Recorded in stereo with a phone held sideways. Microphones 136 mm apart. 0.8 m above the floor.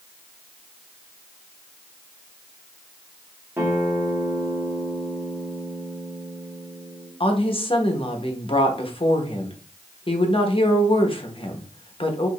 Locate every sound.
3.6 s a guitar: 15° right (ahead or behind), 1.7 m
7.2 s a woman speaking: 40° left (ahead or behind), 0.9 m